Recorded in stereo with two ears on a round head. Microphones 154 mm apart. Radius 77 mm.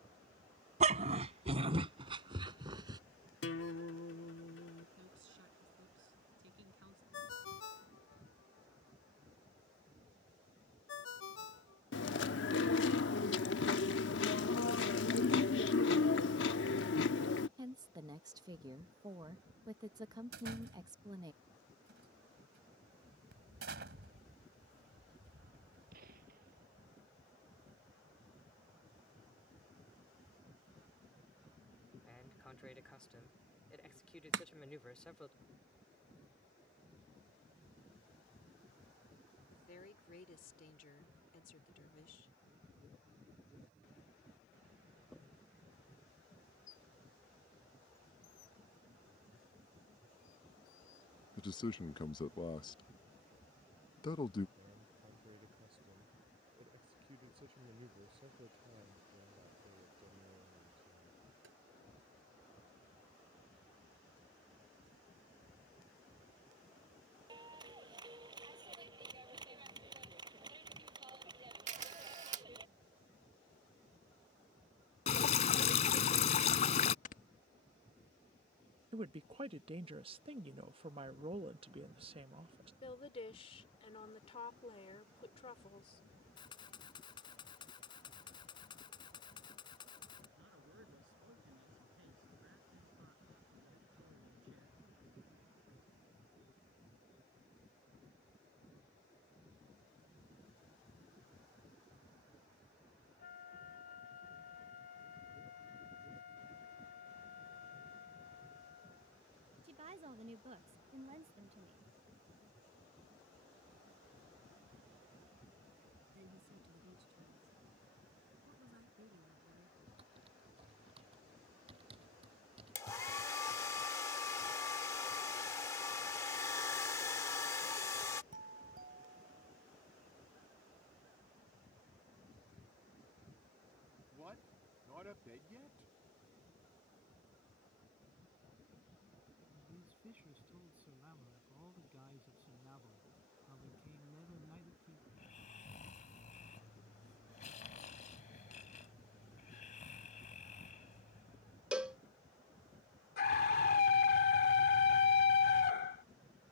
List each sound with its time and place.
0.8 s a dog barking: 40° right (ahead or behind); by 3.0 s 25° right (ahead or behind)
3.4 s a guitar: 75° left (ahead or behind)
5.0 s a woman speaking: 80° right
7.1 s a ringtone: 75° left (ahead or behind)
11.9 s chewing: 75° left (ahead or behind)
17.6 s a woman speaking: 25° right (ahead or behind)
20.3 s a door slam: 65° right (ahead or behind)
25.9 s a gunshot: 55° right (ahead or behind)
32.1 s a man speaking: 5° left (ahead or behind)
34.3 s chopping: 70° right (ahead or behind)
39.5 s a woman speaking: 50° left (ahead or behind)
45.1 s a crack: centre (ahead or behind)
46.7 s a squeak: 90° left
51.4 s a man speaking: 25° left (ahead or behind)
54.6 s a man speaking: 30° right (ahead or behind)
61.4 s tapping: 80° right
67.3 s a clap: 25° right (ahead or behind)
71.7 s a camera shutter: 40° right (ahead or behind)
75.1 s dripping: 40° left (ahead or behind)
77.0 s snoring: 45° left (ahead or behind)
78.9 s a woman speaking: 30° right (ahead or behind)
82.8 s a woman speaking: 35° left (ahead or behind)
86.4 s a camera shutter: 25° left (ahead or behind)
90.4 s a man speaking: 75° right (ahead or behind)
103.2 s a flute: 55° left (ahead or behind)
109.6 s a woman speaking: 35° right (ahead or behind)
116.1 s a woman speaking: 65° right (ahead or behind)
119.9 s typing on a keyboard: 35° right (ahead or behind)
122.8 s a hair dryer: 20° left (ahead or behind)
128.3 s a doorbell: 55° right (ahead or behind)
134.1 s a man speaking: 10° right (ahead or behind)
139.5 s a man speaking: 10° right (ahead or behind)
145.1 s snoring: 45° left (ahead or behind)
151.7 s a cowbell: 5° right (ahead or behind)
153.2 s a scream: 60° left (ahead or behind)